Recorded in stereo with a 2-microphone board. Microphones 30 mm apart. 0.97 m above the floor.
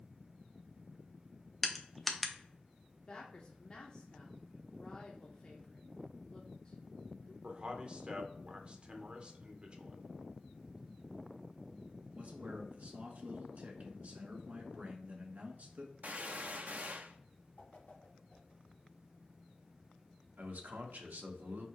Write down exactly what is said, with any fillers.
Backers of Moscow, rival favorite, looked. Her haughty step waxed timorous and vigilant. Was aware of the soft little tick in the center of my brain that announced that I was conscious of the little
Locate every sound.
1.6 s crushing: 5° left (ahead or behind), 0.6 m
3.0 s a woman speaking: 35° left (ahead or behind), 0.7 m
7.4 s a man speaking: 35° right (ahead or behind), 0.8 m
12.1 s a man speaking: 55° right (ahead or behind), 1.4 m
16.0 s a gunshot: 60° right (ahead or behind), 0.5 m
17.6 s a whoosh: 80° left, 1.2 m
20.4 s a man speaking: 75° right (ahead or behind), 1.1 m